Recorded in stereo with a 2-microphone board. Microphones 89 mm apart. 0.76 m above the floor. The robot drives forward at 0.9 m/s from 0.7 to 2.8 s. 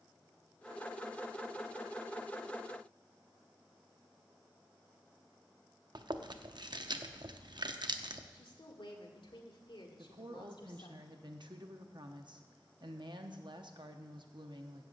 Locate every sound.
6.0 s chewing: 55° right (ahead or behind), 0.6 m
8.3 s a woman speaking: 70° left (ahead or behind), 1.7 m
10.0 s a woman speaking: 60° right (ahead or behind), 0.9 m